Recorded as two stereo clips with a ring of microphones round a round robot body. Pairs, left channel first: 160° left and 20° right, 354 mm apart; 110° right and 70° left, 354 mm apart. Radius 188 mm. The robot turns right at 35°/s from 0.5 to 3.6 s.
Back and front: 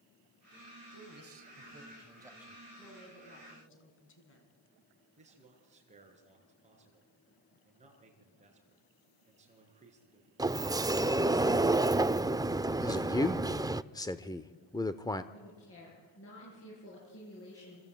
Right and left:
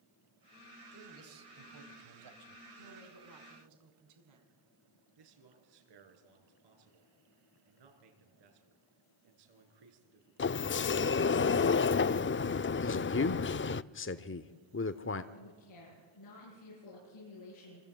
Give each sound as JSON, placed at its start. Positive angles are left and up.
{"t": 0.9, "sound": "a man speaking", "azimuth_deg": 10, "distance_m": 3.5}
{"t": 2.8, "sound": "a woman speaking", "azimuth_deg": 75, "distance_m": 5.0}
{"t": 5.2, "sound": "a man speaking", "azimuth_deg": 50, "distance_m": 6.0}
{"t": 10.4, "sound": "a sliding door", "azimuth_deg": -95, "distance_m": 0.6}
{"t": 12.8, "sound": "a man speaking", "azimuth_deg": -130, "distance_m": 1.1}
{"t": 15.3, "sound": "a woman speaking", "azimuth_deg": -150, "distance_m": 9.0}